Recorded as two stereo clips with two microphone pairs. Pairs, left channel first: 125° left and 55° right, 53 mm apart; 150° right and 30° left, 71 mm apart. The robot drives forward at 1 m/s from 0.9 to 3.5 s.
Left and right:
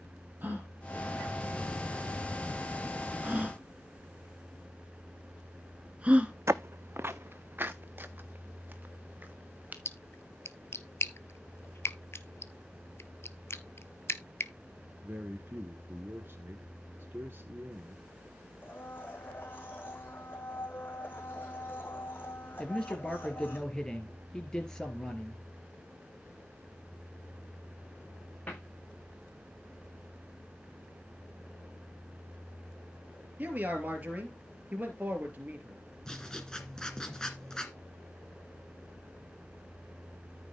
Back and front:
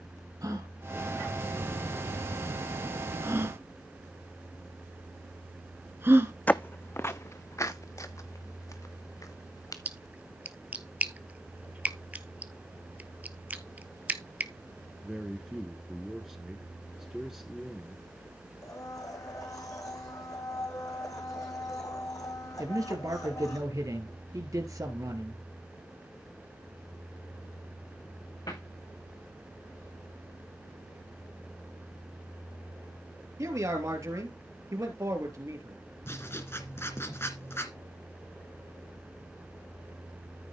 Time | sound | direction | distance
0.4 | a gasp | straight ahead | 3.5 m
6.5 | footsteps | 85° right | 0.5 m
9.8 | a splash | 95° left | 0.8 m
15.0 | a man speaking | 55° right | 1.4 m
18.6 | a blender | 175° left | 3 m
22.6 | a man speaking | 50° left | 2.5 m
28.5 | a cupboard door | 175° right | 7 m
33.4 | a man speaking | straight ahead | 3 m
36.0 | writing | 165° right | 1.9 m